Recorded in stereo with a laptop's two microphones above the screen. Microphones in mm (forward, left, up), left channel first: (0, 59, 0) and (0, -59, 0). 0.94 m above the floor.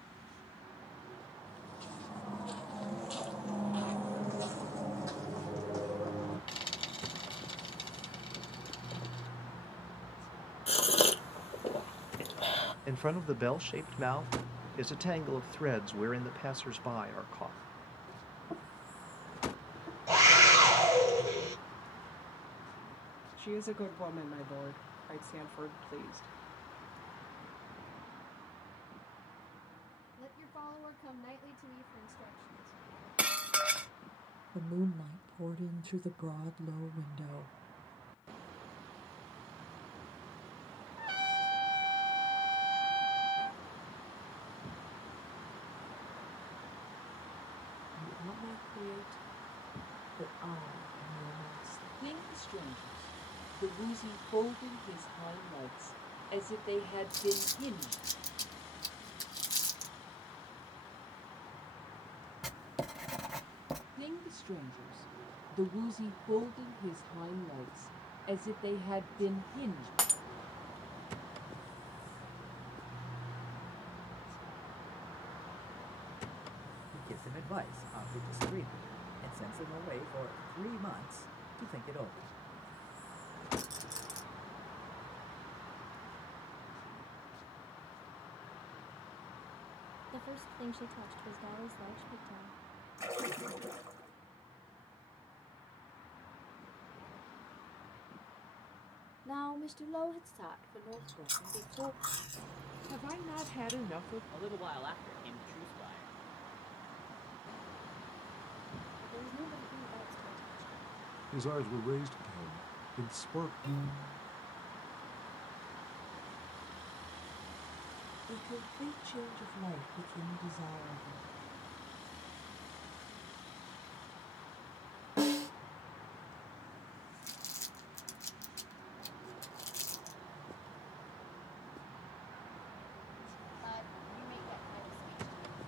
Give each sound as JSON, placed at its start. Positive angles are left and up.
{"t": 1.4, "sound": "footsteps", "side_deg": 15, "distance_m": 1.5}
{"t": 6.5, "sound": "frying", "side_deg": 50, "distance_m": 1.0}
{"t": 10.7, "sound": "a gasp", "side_deg": 60, "distance_m": 0.6}
{"t": 12.9, "sound": "a man speaking", "side_deg": -10, "distance_m": 0.6}
{"t": 18.5, "sound": "knocking", "side_deg": -15, "distance_m": 1.1}
{"t": 20.1, "sound": "a scream", "side_deg": -30, "distance_m": 1.5}
{"t": 23.4, "sound": "a woman speaking", "side_deg": 20, "distance_m": 0.8}
{"t": 30.2, "sound": "a woman speaking", "side_deg": 40, "distance_m": 0.8}
{"t": 33.2, "sound": "dishes clattering", "side_deg": -10, "distance_m": 0.5}
{"t": 34.5, "sound": "a woman speaking", "side_deg": -50, "distance_m": 0.6}
{"t": 41.0, "sound": "a trumpet", "side_deg": -45, "distance_m": 0.9}
{"t": 48.0, "sound": "a woman speaking", "side_deg": -10, "distance_m": 0.9}
{"t": 52.0, "sound": "a woman speaking", "side_deg": 55, "distance_m": 1.0}
{"t": 57.1, "sound": "crumpling", "side_deg": 35, "distance_m": 1.3}
{"t": 62.4, "sound": "writing", "side_deg": -5, "distance_m": 0.5}
{"t": 64.0, "sound": "a woman speaking", "side_deg": -40, "distance_m": 0.6}
{"t": 70.0, "sound": "breaking glass", "side_deg": 0, "distance_m": 0.8}
{"t": 76.9, "sound": "a man speaking", "side_deg": -25, "distance_m": 0.7}
{"t": 83.6, "sound": "a rattle", "side_deg": -35, "distance_m": 0.9}
{"t": 90.1, "sound": "a woman speaking", "side_deg": -55, "distance_m": 0.8}
{"t": 93.0, "sound": "a splash", "side_deg": -25, "distance_m": 1.4}
{"t": 99.2, "sound": "a woman speaking", "side_deg": 5, "distance_m": 1.3}
{"t": 100.9, "sound": "chewing", "side_deg": -50, "distance_m": 1.5}
{"t": 102.9, "sound": "a woman speaking", "side_deg": -5, "distance_m": 1.0}
{"t": 104.3, "sound": "a man speaking", "side_deg": -10, "distance_m": 0.6}
{"t": 109.0, "sound": "a woman speaking", "side_deg": -30, "distance_m": 1.1}
{"t": 111.3, "sound": "a man speaking", "side_deg": 0, "distance_m": 0.6}
{"t": 113.6, "sound": "a piano", "side_deg": -45, "distance_m": 1.7}
{"t": 118.3, "sound": "a woman speaking", "side_deg": 20, "distance_m": 1.6}
{"t": 125.2, "sound": "a snare drum", "side_deg": -25, "distance_m": 0.8}
{"t": 127.2, "sound": "crumpling", "side_deg": 25, "distance_m": 0.6}
{"t": 133.6, "sound": "a woman speaking", "side_deg": 35, "distance_m": 1.2}